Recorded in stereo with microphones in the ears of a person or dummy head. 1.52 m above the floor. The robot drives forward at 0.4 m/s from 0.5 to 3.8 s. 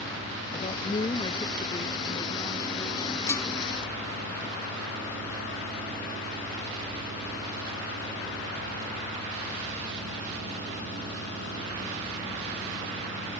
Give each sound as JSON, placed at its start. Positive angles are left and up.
{"t": 0.5, "sound": "a man speaking", "side_deg": 30}
{"t": 3.3, "sound": "dishes clattering", "side_deg": 15}